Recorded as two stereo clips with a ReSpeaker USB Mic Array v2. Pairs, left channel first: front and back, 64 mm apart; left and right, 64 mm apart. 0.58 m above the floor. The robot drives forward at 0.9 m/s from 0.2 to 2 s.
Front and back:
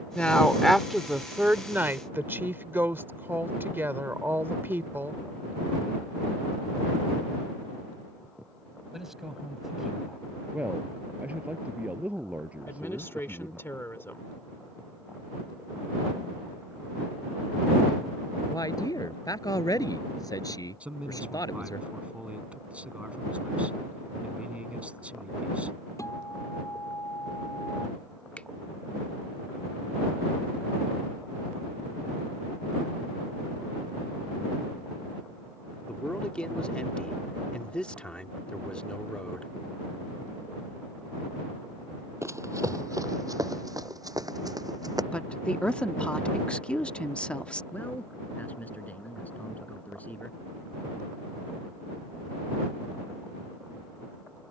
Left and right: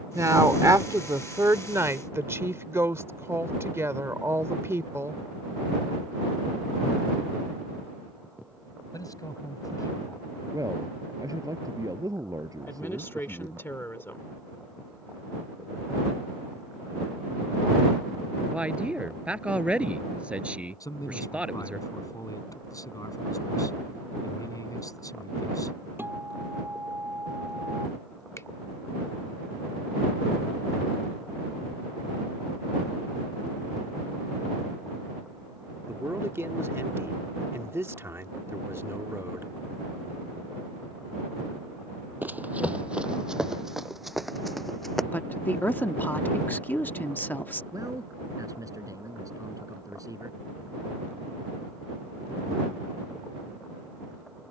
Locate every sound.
0.1 s a woman speaking: 70° right; by 5.2 s 130° right
8.9 s a man speaking: 95° left
10.5 s a man speaking: 110° right
12.7 s a woman speaking: 45° left
18.5 s a man speaking: 20° right
20.8 s a man speaking: 110° left
26.0 s a guitar: 35° right
28.4 s a finger snap: 65° left
35.9 s a man speaking: 70° right
42.2 s running footsteps: 145° right; by 45.0 s 175° left
45.1 s a woman speaking: 60° left
47.7 s a man speaking: 65° right